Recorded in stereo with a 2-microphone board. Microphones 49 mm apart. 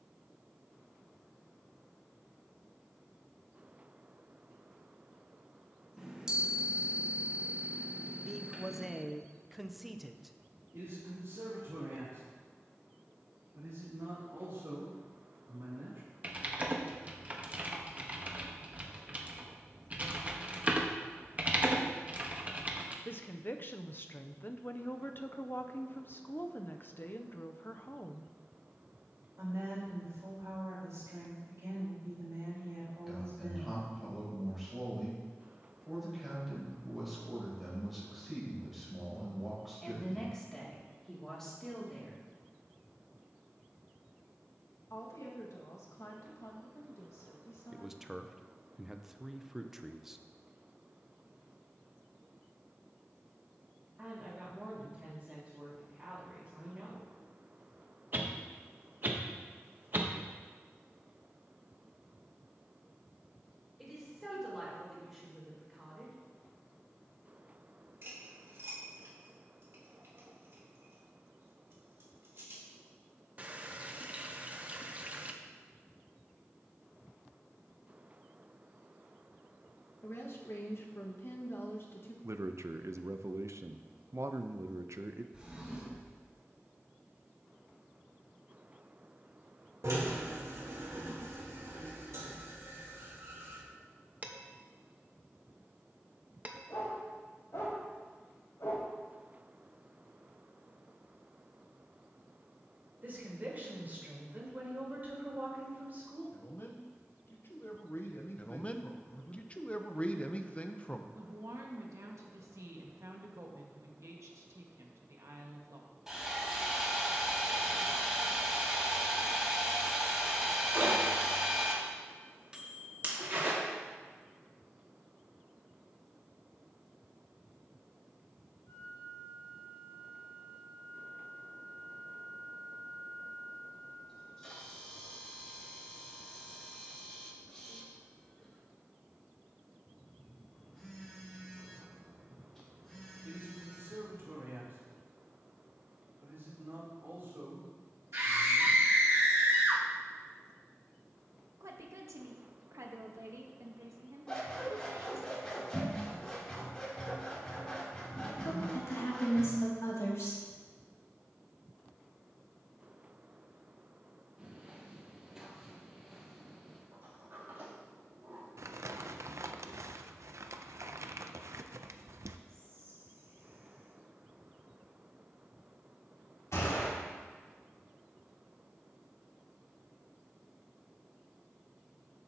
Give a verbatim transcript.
Be Croisé conceited. Is conservatory art, but is it not also a menage? His conviction was strengthened when he overtook her walking from school the next day and drove her home. A man in the full power of his strength again would be the man he had always been. And Hunt followed more slowly, for the captain who escorted them was exceedingly small and walked stiffly. And the next day he was still there. All the other dolls climbed upon the windowsill beside. It was turfed and had three fruit trees. And I got more than ten cents worth of calories, I know. It is so delightful that you should live at the cottage. Rents range from ten dollars to two dollars. Literature is a revelation. Modern literature is... His conviction was strengthened when he overtook her walking from school. Gentlemen, did you ever read anything Gentlemen, from... Did you ever read anything from... The Warren went down to the sea and found a boatman who engaged to take him to the Isle of Law. It is conservatory art, but is it not also... Quite be good to me, cried the old lady, embracing him. Look at the happiness of others.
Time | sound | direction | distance
6.0 | a chime | 15° right (ahead or behind) | 1.6 m
8.3 | a man speaking | centre (ahead or behind) | 0.6 m
10.7 | a man speaking | 80° right | 2.5 m
16.2 | typing on a keyboard | 30° right (ahead or behind) | 1.0 m
23.1 | a woman speaking | 45° left (ahead or behind) | 0.6 m
29.4 | a woman speaking | 80° right | 4 m
33.1 | a man speaking | 5° right (ahead or behind) | 4.5 m
39.8 | a woman speaking | 10° left (ahead or behind) | 2.5 m
44.9 | a woman speaking | 75° left (ahead or behind) | 1.7 m
47.7 | a man speaking | 5° right (ahead or behind) | 0.6 m
54.0 | a woman speaking | 15° right (ahead or behind) | 3 m
58.1 | a whoosh | 40° right (ahead or behind) | 1.0 m
63.8 | a woman speaking | centre (ahead or behind) | 4.5 m
68.0 | cutlery clinking | 60° right (ahead or behind) | 2.5 m
73.4 | a running tap | 30° right (ahead or behind) | 0.7 m
80.0 | a woman speaking | 55° left (ahead or behind) | 1.5 m
82.2 | a man speaking | 70° right (ahead or behind) | 0.6 m
85.3 | a drawer | 15° right (ahead or behind) | 4.5 m
89.8 | a drill | 75° right (ahead or behind) | 2 m
94.2 | dishes clattering | 30° right (ahead or behind) | 0.9 m
96.7 | a dog barking | 70° left (ahead or behind) | 4.5 m
103.0 | a woman speaking | 40° right (ahead or behind) | 3.5 m
106.3 | a man speaking | 50° left (ahead or behind) | 0.8 m
108.4 | a man speaking | 30° left (ahead or behind) | 0.7 m
111.2 | a woman speaking | 85° right | 1.6 m
116.1 | sawing | 10° right (ahead or behind) | 4.5 m
120.7 | a splash | 45° right (ahead or behind) | 2 m
122.5 | a microwave | 20° right (ahead or behind) | 1.1 m
128.7 | a flute | 80° left | 4 m
134.1 | a camera shutter | 10° left (ahead or behind) | 4 m
139.9 | a phone buzzing | 10° left (ahead or behind) | 3 m
143.2 | a man speaking | 50° right (ahead or behind) | 3 m
148.1 | a scream | 70° right (ahead or behind) | 1.4 m
151.6 | a woman speaking | 80° right | 1.1 m
154.3 | scissors | 15° left (ahead or behind) | 3 m
158.4 | a woman speaking | 70° left (ahead or behind) | 2.5 m
164.4 | footsteps | 25° right (ahead or behind) | 2.5 m
166.9 | a sliding door | 55° right (ahead or behind) | 3 m
168.6 | crumpling | 70° right (ahead or behind) | 0.5 m
172.5 | whispering | 65° right (ahead or behind) | 3.5 m
176.5 | a gunshot | 85° left | 3 m